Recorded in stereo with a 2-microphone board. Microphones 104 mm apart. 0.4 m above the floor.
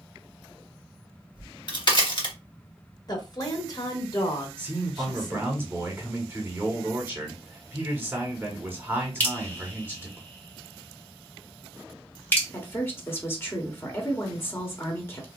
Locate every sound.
1.4 s a crack: 50° left (ahead or behind), 2.5 m
3.1 s a woman speaking: 40° left (ahead or behind), 1.2 m
4.6 s a man speaking: 20° right (ahead or behind), 1.5 m
9.2 s dripping: 20° left (ahead or behind), 2 m
12.5 s a woman speaking: 20° left (ahead or behind), 1.3 m